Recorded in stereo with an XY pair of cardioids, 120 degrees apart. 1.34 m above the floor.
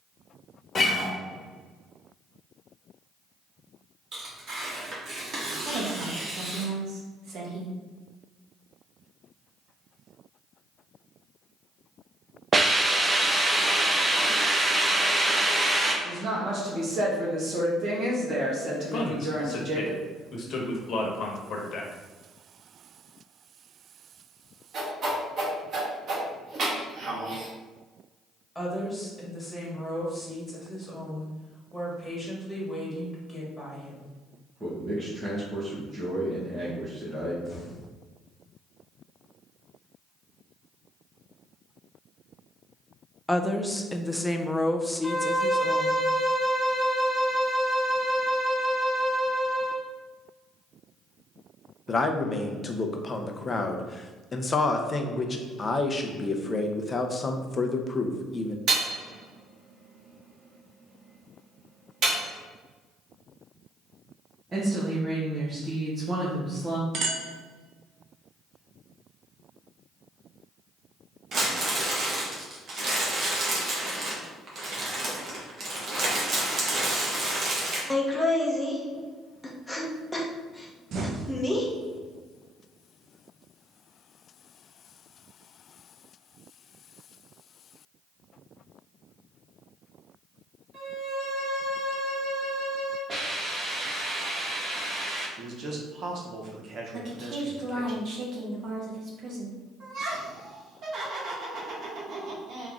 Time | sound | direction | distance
0.8 | a guitar | 30° left | 1.3 m
4.1 | tearing paper | 50° right | 1.8 m
5.7 | a woman speaking | 60° right | 1.2 m
12.5 | a hiss | 25° right | 0.9 m
16.0 | a woman speaking | 45° right | 1.6 m
18.9 | a man speaking | 50° left | 1.1 m
24.7 | a whoosh | 50° right | 1.6 m
28.6 | a woman speaking | 5° left | 2.0 m
34.6 | a man speaking | 20° right | 1.5 m
37.5 | an explosion | 40° left | 1.0 m
43.3 | a woman speaking | 5° left | 0.5 m
45.0 | a violin | straight ahead | 0.7 m
51.9 | a man speaking | 25° left | 0.7 m
58.7 | hammering | 55° right | 1.5 m
64.5 | a woman speaking | 30° right | 1.0 m
66.9 | a clink | 55° right | 0.7 m
71.3 | crumpling | 45° right | 1.4 m
77.9 | laughter | 10° left | 1.1 m
80.9 | an explosion | 55° right | 1.0 m
90.7 | a violin | 55° right | 1.5 m
93.1 | a hiss | 35° right | 2.0 m
95.4 | a man speaking | 45° right | 1.1 m
96.9 | a woman speaking | 50° right | 1.4 m
99.8 | laughter | 45° right | 1.5 m